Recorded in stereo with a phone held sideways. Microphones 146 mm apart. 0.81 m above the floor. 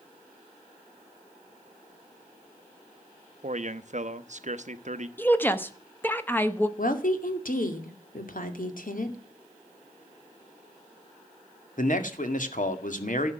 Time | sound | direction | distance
3.4 | a man speaking | 55° right (ahead or behind) | 1.0 m
5.2 | a woman speaking | 15° left (ahead or behind) | 1.2 m
6.8 | a woman speaking | 70° left (ahead or behind) | 2.5 m
11.8 | a man speaking | 65° left (ahead or behind) | 2 m